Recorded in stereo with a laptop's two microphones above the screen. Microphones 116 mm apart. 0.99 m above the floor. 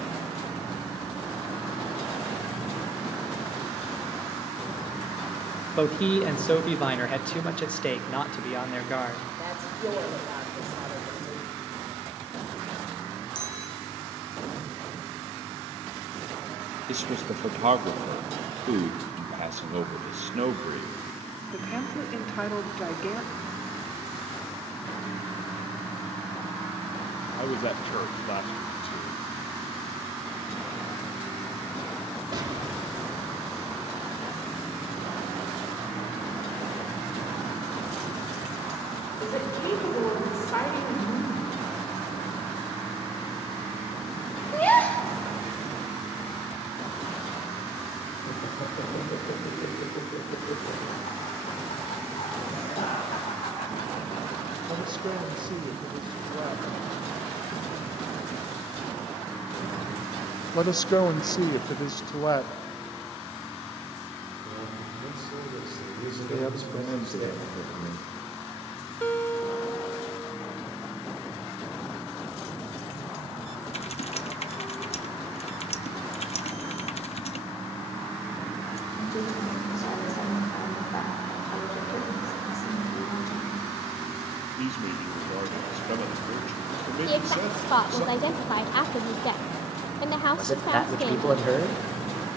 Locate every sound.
5.8 s a man speaking: 10° left (ahead or behind), 0.7 m
9.4 s a woman speaking: 25° right (ahead or behind), 3 m
13.3 s a clink: 35° left (ahead or behind), 4.5 m
16.9 s a man speaking: 75° right (ahead or behind), 0.9 m
21.5 s a woman speaking: 5° left (ahead or behind), 1.9 m
27.4 s a man speaking: 55° left (ahead or behind), 0.7 m
32.3 s an explosion: 35° right (ahead or behind), 2.5 m
39.2 s a woman speaking: 25° left (ahead or behind), 3 m
44.5 s a gasp: 15° left (ahead or behind), 2.5 m
48.2 s laughter: 75° left (ahead or behind), 3 m
54.7 s a man speaking: 40° right (ahead or behind), 1.1 m
60.5 s a man speaking: 35° left (ahead or behind), 0.6 m
64.5 s a man speaking: 45° right (ahead or behind), 2.5 m
66.3 s a man speaking: 15° left (ahead or behind), 1.0 m
69.0 s a guitar: 15° left (ahead or behind), 0.6 m
73.7 s typing on a keyboard: 65° left (ahead or behind), 0.7 m
79.0 s a woman speaking: 30° left (ahead or behind), 3 m
84.6 s a man speaking: 65° right (ahead or behind), 1.7 m
87.1 s a woman speaking: 40° left (ahead or behind), 0.7 m
90.4 s a man speaking: 5° left (ahead or behind), 0.8 m